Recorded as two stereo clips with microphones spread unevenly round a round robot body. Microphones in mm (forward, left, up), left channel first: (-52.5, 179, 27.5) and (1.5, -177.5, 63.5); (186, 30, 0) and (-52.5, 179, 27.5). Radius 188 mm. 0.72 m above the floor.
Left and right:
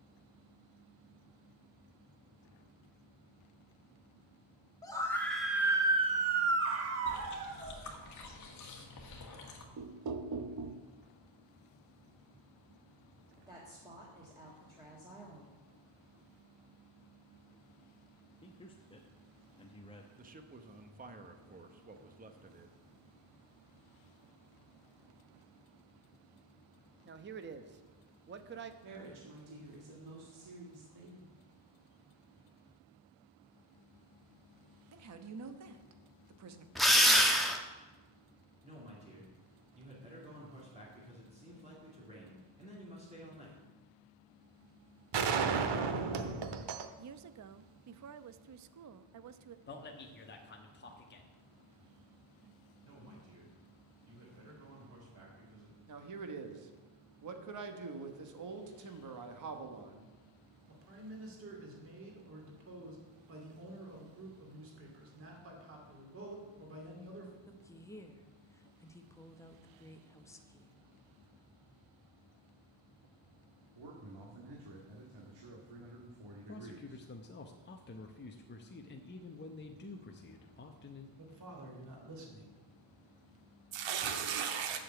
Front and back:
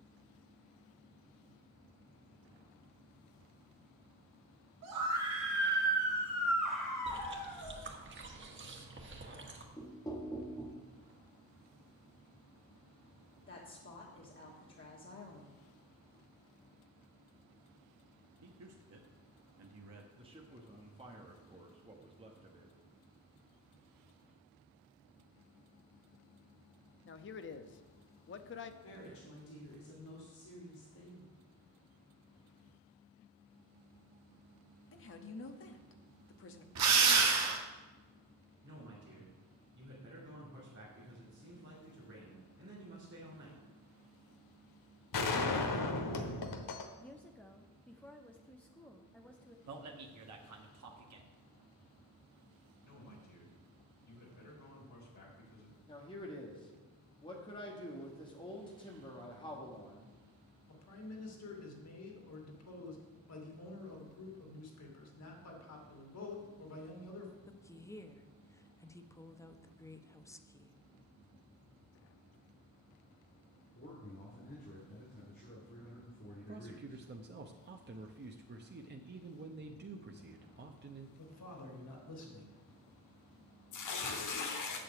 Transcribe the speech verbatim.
That spot is Alcatraz Island. He used it, and he read. The ship was on fire, of course, what was left of it. Now here it is. What could I... Marriage, my dear, is a most serious thing. And how do you know that? The prisoner... No, my dear. You had better go on horseback because it seems likely to rain, and then you must stay all night. Years ago, before I was through school, I was to... Don't let me hear that kind of talk again. No, my dear. You had better go on horseback because... It... Now here it is. What could I do with this old timber I hobble on? A prime minister is made or deposed by the owner of a group of newspapers, not by popular vote or by any other... Look ye here, and he pulled out the great house key. Workmen often enter it at a temperature of three hundred forty degrees. Prosecutors themselves often refuse to proceed, and even when they do proceed, often in... But father, you're not listening.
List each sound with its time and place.
4.8 s a scream: 175° left, 2 m; by 7.8 s 70° right, 1.7 m
7.1 s chewing: 105° left, 1.6 m
9.8 s knocking: 105° right, 0.7 m
13.5 s a woman speaking: straight ahead, 1.6 m
18.4 s a man speaking: 165° left, 0.8 m
20.2 s a man speaking: 140° right, 0.9 m
27.1 s a man speaking: 25° right, 0.7 m
28.8 s a woman speaking: 55° right, 1.9 m
34.9 s a woman speaking: 45° right, 0.9 m
36.8 s a drill: 175° right, 1.0 m
38.6 s a man speaking: 155° right, 2.5 m
45.1 s a gunshot: 60° right, 0.8 m
47.0 s a woman speaking: 110° right, 0.6 m
49.7 s a man speaking: 150° left, 1.2 m
52.8 s a man speaking: 30° right, 3 m
55.9 s a man speaking: 95° right, 1.3 m
60.7 s a man speaking: 25° right, 2.5 m
67.5 s a woman speaking: 30° left, 0.8 m
73.8 s a man speaking: 90° right, 1.7 m
76.5 s a man speaking: 120° left, 0.7 m
81.2 s a man speaking: 40° right, 3 m
83.7 s tearing paper: 70° right, 1.0 m